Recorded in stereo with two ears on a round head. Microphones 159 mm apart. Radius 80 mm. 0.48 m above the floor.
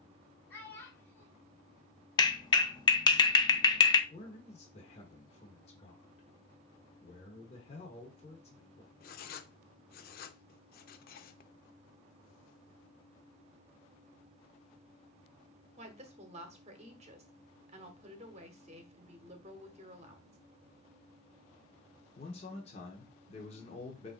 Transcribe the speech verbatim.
Where is the heaven for its God? Where the hell for its hell? Why, this will last for ages, and I'll put it away safe and be liberal with your allowance. Once on a time, there was an old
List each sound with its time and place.
0.5 s a child speaking: 10° left (ahead or behind), 2 m
2.2 s a clap: 20° left (ahead or behind), 0.6 m
4.1 s a man speaking: 35° left (ahead or behind), 1.2 m
9.0 s writing: 50° left (ahead or behind), 0.5 m
15.8 s a woman speaking: 35° right (ahead or behind), 1.0 m
22.2 s a man speaking: 35° left (ahead or behind), 0.9 m